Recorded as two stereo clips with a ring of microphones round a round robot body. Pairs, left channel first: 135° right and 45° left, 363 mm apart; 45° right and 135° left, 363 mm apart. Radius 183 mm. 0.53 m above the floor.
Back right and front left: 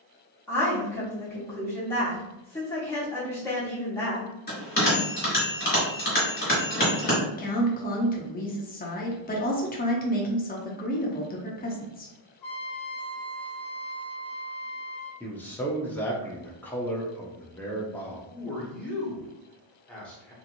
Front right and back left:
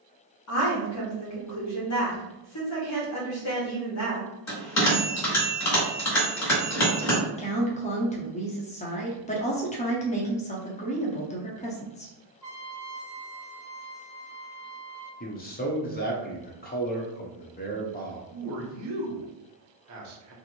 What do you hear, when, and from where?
0.5 s a woman speaking: 55° right, 1.6 m
4.5 s a bell: 75° right, 1.8 m
7.3 s a woman speaking: 95° right, 0.7 m
12.4 s a trumpet: 130° right, 1.9 m
15.2 s a man speaking: 55° right, 0.7 m
18.3 s a man speaking: 140° left, 0.8 m